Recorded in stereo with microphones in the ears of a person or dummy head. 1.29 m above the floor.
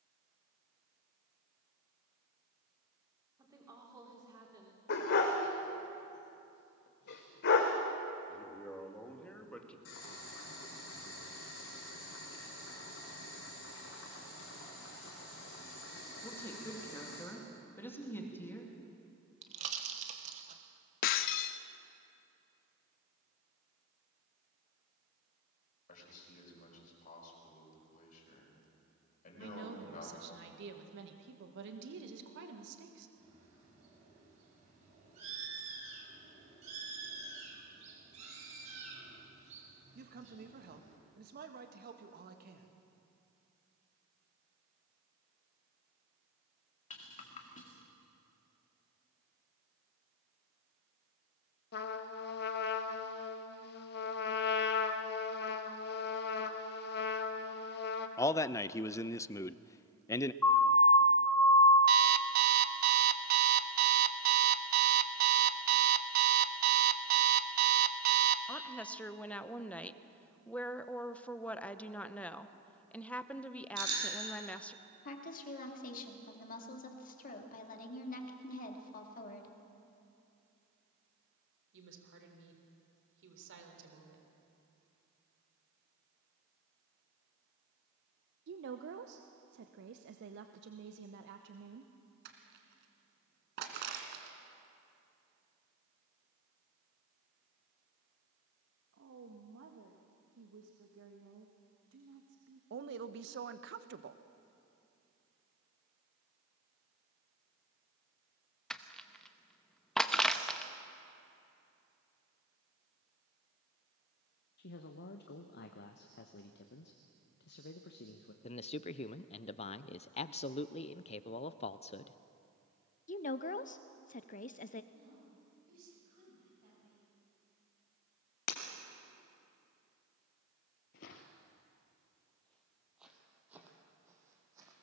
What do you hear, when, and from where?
3.4 s a woman speaking: 15° right (ahead or behind), 3.5 m
4.9 s a dog barking: 60° left (ahead or behind), 2.0 m
8.3 s a man speaking: 5° left (ahead or behind), 2.5 m
9.8 s boiling: 75° left (ahead or behind), 5 m
16.2 s a woman speaking: 15° left (ahead or behind), 2.5 m
19.4 s a pop: 35° right (ahead or behind), 1.0 m
21.0 s breaking glass: 60° left (ahead or behind), 0.6 m
25.9 s a man speaking: 50° left (ahead or behind), 5.5 m
29.4 s a woman speaking: 75° right (ahead or behind), 1.5 m
33.2 s a bird: 45° right (ahead or behind), 7.5 m
40.0 s a man speaking: 45° right (ahead or behind), 1.8 m
46.9 s a rattle: 40° left (ahead or behind), 2 m
51.7 s a trumpet: 65° left (ahead or behind), 1.3 m
58.2 s a man speaking: 20° left (ahead or behind), 0.5 m
60.4 s a siren: 10° left (ahead or behind), 5 m; by 61.8 s centre (ahead or behind), 5 m
61.9 s an alarm clock: 55° right (ahead or behind), 0.8 m
68.5 s a woman speaking: 5° left (ahead or behind), 0.9 m
73.8 s a bicycle bell: 30° right (ahead or behind), 8.5 m
75.0 s a woman speaking: 50° left (ahead or behind), 2.5 m
81.7 s a woman speaking: 80° right, 3.5 m
88.5 s a woman speaking: 70° right (ahead or behind), 0.8 m
92.2 s crushing: 55° right (ahead or behind), 2 m
98.9 s a woman speaking: 70° right (ahead or behind), 1.5 m
102.7 s a woman speaking: 55° right (ahead or behind), 1.0 m
108.7 s crushing: 5° left (ahead or behind), 0.8 m
114.6 s a man speaking: 60° left (ahead or behind), 0.9 m
118.4 s a man speaking: 25° left (ahead or behind), 0.5 m
123.1 s a woman speaking: 35° left (ahead or behind), 0.6 m
124.9 s a woman speaking: 55° right (ahead or behind), 8.5 m
128.5 s breaking glass: 55° left (ahead or behind), 1.9 m
130.9 s footsteps: 55° left (ahead or behind), 2 m; by 134.7 s 25° right (ahead or behind), 4.5 m